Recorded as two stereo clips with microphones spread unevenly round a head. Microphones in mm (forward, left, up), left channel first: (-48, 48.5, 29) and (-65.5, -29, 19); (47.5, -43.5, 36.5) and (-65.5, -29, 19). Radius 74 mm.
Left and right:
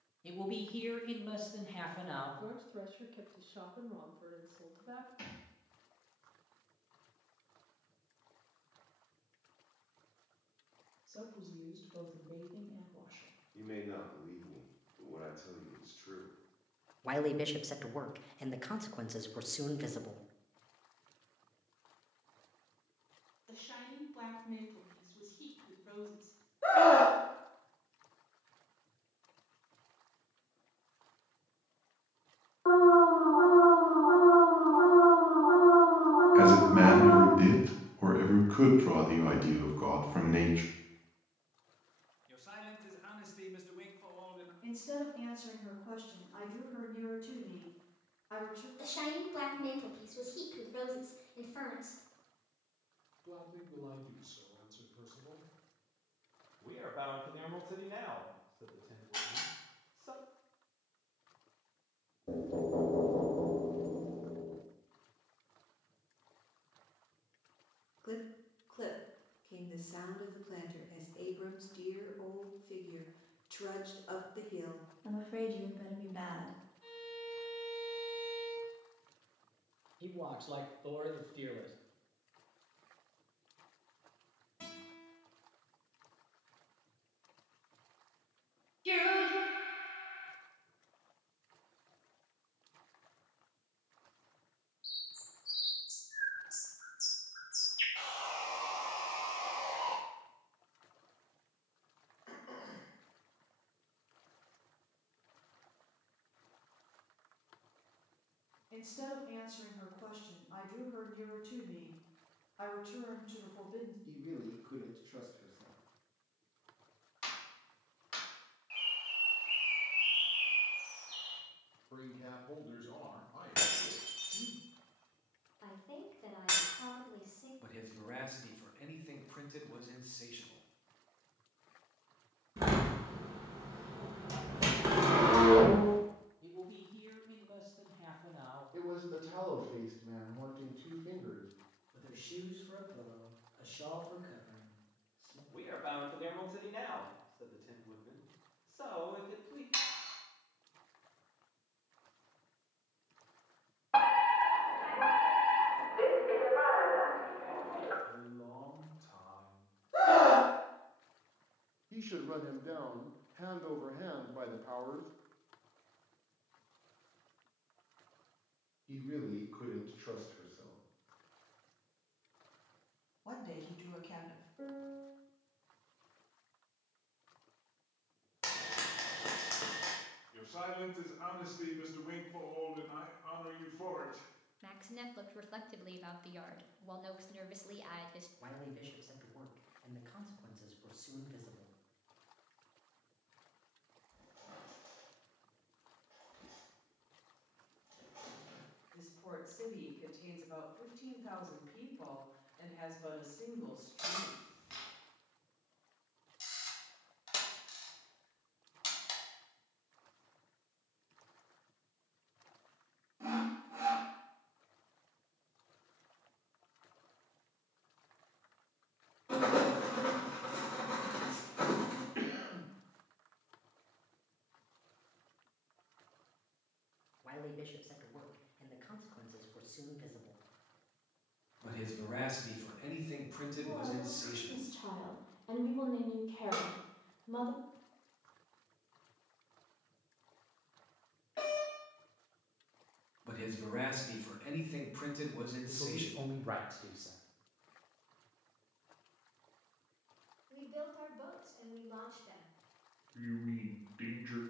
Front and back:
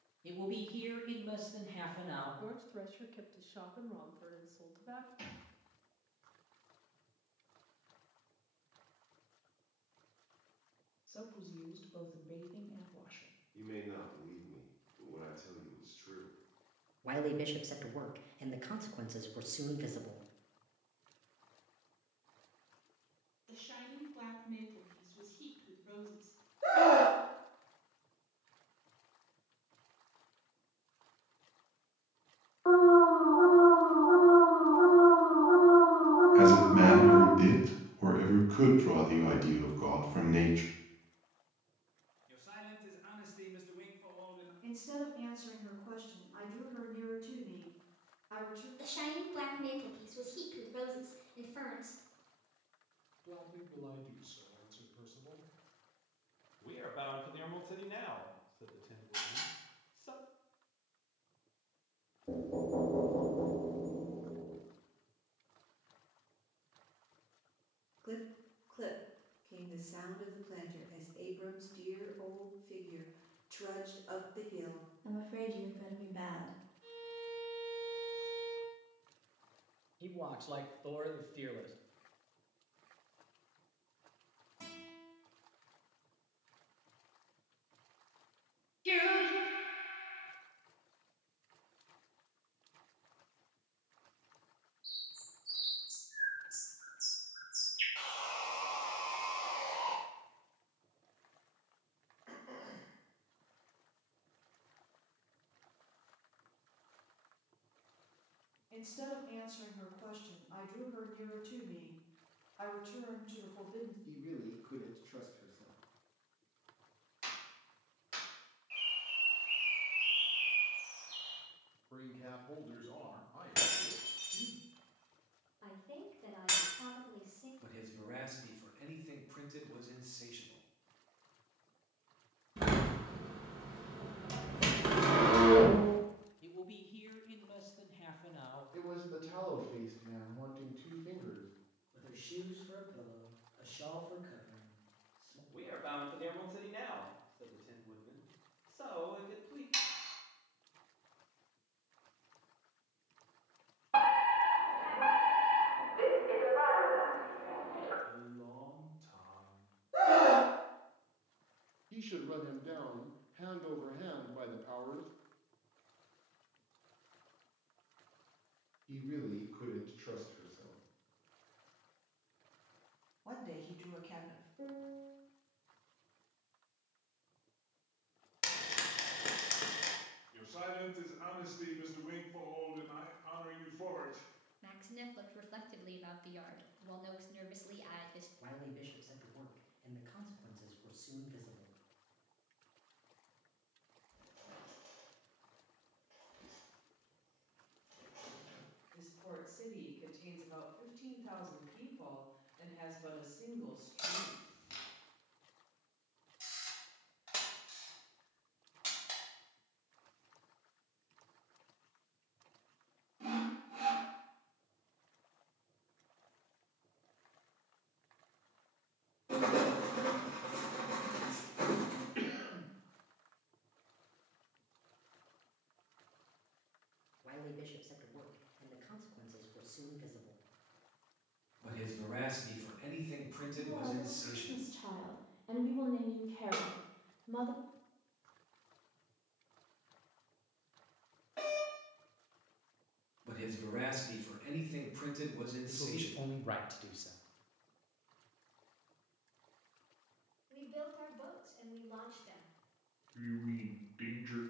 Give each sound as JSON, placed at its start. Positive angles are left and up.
{"t": 0.2, "sound": "a man speaking", "azimuth_deg": 155, "distance_m": 1.1}
{"t": 2.4, "sound": "a woman speaking", "azimuth_deg": -125, "distance_m": 0.9}
{"t": 5.2, "sound": "a thud", "azimuth_deg": 115, "distance_m": 1.9}
{"t": 11.1, "sound": "a woman speaking", "azimuth_deg": -65, "distance_m": 0.6}
{"t": 13.5, "sound": "a man speaking", "azimuth_deg": 135, "distance_m": 2.5}
{"t": 17.0, "sound": "a man speaking", "azimuth_deg": 170, "distance_m": 0.6}
{"t": 23.5, "sound": "a woman speaking", "azimuth_deg": 130, "distance_m": 1.1}
{"t": 26.6, "sound": "a scream", "azimuth_deg": 140, "distance_m": 0.7}
{"t": 32.6, "sound": "an alarm", "azimuth_deg": 55, "distance_m": 0.6}
{"t": 36.4, "sound": "a man speaking", "azimuth_deg": -175, "distance_m": 1.0}
{"t": 42.3, "sound": "a man speaking", "azimuth_deg": 165, "distance_m": 1.0}
{"t": 44.6, "sound": "a woman speaking", "azimuth_deg": 135, "distance_m": 1.5}
{"t": 48.8, "sound": "a woman speaking", "azimuth_deg": 125, "distance_m": 2.5}
{"t": 53.2, "sound": "a man speaking", "azimuth_deg": -145, "distance_m": 1.2}
{"t": 56.6, "sound": "a man speaking", "azimuth_deg": -30, "distance_m": 0.7}
{"t": 59.1, "sound": "a camera shutter", "azimuth_deg": 110, "distance_m": 2.5}
{"t": 62.3, "sound": "knocking", "azimuth_deg": 90, "distance_m": 1.0}
{"t": 68.0, "sound": "a woman speaking", "azimuth_deg": 100, "distance_m": 0.9}
{"t": 75.0, "sound": "a woman speaking", "azimuth_deg": 150, "distance_m": 1.4}
{"t": 76.8, "sound": "a violin", "azimuth_deg": 150, "distance_m": 2.5}
{"t": 80.0, "sound": "a man speaking", "azimuth_deg": -125, "distance_m": 0.7}
{"t": 84.6, "sound": "a guitar", "azimuth_deg": 110, "distance_m": 1.6}
{"t": 88.8, "sound": "singing", "azimuth_deg": 35, "distance_m": 0.6}
{"t": 94.8, "sound": "a bird", "azimuth_deg": 110, "distance_m": 1.1}
{"t": 98.0, "sound": "sawing", "azimuth_deg": -15, "distance_m": 0.8}
{"t": 102.3, "sound": "throat clearing", "azimuth_deg": 95, "distance_m": 1.0}
{"t": 108.7, "sound": "a woman speaking", "azimuth_deg": 60, "distance_m": 0.8}
{"t": 114.0, "sound": "a man speaking", "azimuth_deg": -125, "distance_m": 1.2}
{"t": 117.2, "sound": "a clap", "azimuth_deg": 150, "distance_m": 2.0}
{"t": 118.7, "sound": "a bird", "azimuth_deg": 150, "distance_m": 2.0}
{"t": 121.9, "sound": "a man speaking", "azimuth_deg": 60, "distance_m": 0.7}
{"t": 123.6, "sound": "breaking glass", "azimuth_deg": 60, "distance_m": 1.3}
{"t": 125.6, "sound": "a woman speaking", "azimuth_deg": 115, "distance_m": 1.2}
{"t": 127.6, "sound": "a man speaking", "azimuth_deg": 145, "distance_m": 1.0}
{"t": 132.6, "sound": "a door slam", "azimuth_deg": -140, "distance_m": 1.1}
{"t": 136.4, "sound": "a man speaking", "azimuth_deg": -40, "distance_m": 0.6}
{"t": 138.7, "sound": "a man speaking", "azimuth_deg": -150, "distance_m": 1.3}
{"t": 141.9, "sound": "a man speaking", "azimuth_deg": 140, "distance_m": 2.0}
{"t": 145.5, "sound": "a man speaking", "azimuth_deg": 120, "distance_m": 1.9}
{"t": 149.7, "sound": "sawing", "azimuth_deg": -175, "distance_m": 1.7}
{"t": 153.9, "sound": "a fire alarm", "azimuth_deg": 155, "distance_m": 1.9}
{"t": 158.0, "sound": "a man speaking", "azimuth_deg": 125, "distance_m": 1.2}
{"t": 159.9, "sound": "a scream", "azimuth_deg": 105, "distance_m": 0.8}
{"t": 161.9, "sound": "a man speaking", "azimuth_deg": -160, "distance_m": 0.7}
{"t": 168.9, "sound": "a man speaking", "azimuth_deg": 180, "distance_m": 1.5}
{"t": 173.2, "sound": "a woman speaking", "azimuth_deg": 95, "distance_m": 1.2}
{"t": 174.6, "sound": "a piano", "azimuth_deg": 160, "distance_m": 0.9}
{"t": 178.4, "sound": "frying", "azimuth_deg": 5, "distance_m": 0.6}
{"t": 180.3, "sound": "a man speaking", "azimuth_deg": 130, "distance_m": 1.4}
{"t": 184.6, "sound": "a woman speaking", "azimuth_deg": 175, "distance_m": 0.7}
{"t": 188.4, "sound": "a man speaking", "azimuth_deg": 175, "distance_m": 1.2}
{"t": 194.1, "sound": "a squeak", "azimuth_deg": -165, "distance_m": 1.6}
{"t": 198.9, "sound": "a woman speaking", "azimuth_deg": 130, "distance_m": 2.0}
{"t": 204.0, "sound": "cutlery clinking", "azimuth_deg": 5, "distance_m": 1.0}
{"t": 206.4, "sound": "a camera shutter", "azimuth_deg": 90, "distance_m": 0.9}
{"t": 213.2, "sound": "sawing", "azimuth_deg": -160, "distance_m": 0.8}
{"t": 219.3, "sound": "writing", "azimuth_deg": 145, "distance_m": 1.7}
{"t": 222.2, "sound": "a cough", "azimuth_deg": -160, "distance_m": 1.1}
{"t": 227.2, "sound": "a man speaking", "azimuth_deg": 145, "distance_m": 1.0}
{"t": 231.6, "sound": "a man speaking", "azimuth_deg": 110, "distance_m": 1.7}
{"t": 233.6, "sound": "a woman speaking", "azimuth_deg": 105, "distance_m": 1.1}
{"t": 236.5, "sound": "a snare drum", "azimuth_deg": -110, "distance_m": 1.0}
{"t": 241.4, "sound": "a doorbell", "azimuth_deg": 95, "distance_m": 1.2}
{"t": 243.2, "sound": "a man speaking", "azimuth_deg": 145, "distance_m": 1.5}
{"t": 245.7, "sound": "a man speaking", "azimuth_deg": -25, "distance_m": 0.5}
{"t": 250.5, "sound": "a woman speaking", "azimuth_deg": -150, "distance_m": 1.4}
{"t": 253.1, "sound": "a man speaking", "azimuth_deg": -175, "distance_m": 1.0}